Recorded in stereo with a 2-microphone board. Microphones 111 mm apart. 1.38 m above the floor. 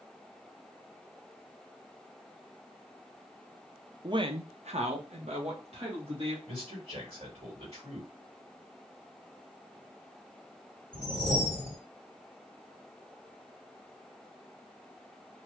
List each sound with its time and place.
4.0 s a man speaking: 40° right (ahead or behind), 0.6 m; by 6.4 s 60° right (ahead or behind), 1.8 m
6.5 s a man speaking: 60° right (ahead or behind), 2 m
10.9 s a whoosh: 50° right (ahead or behind), 2.5 m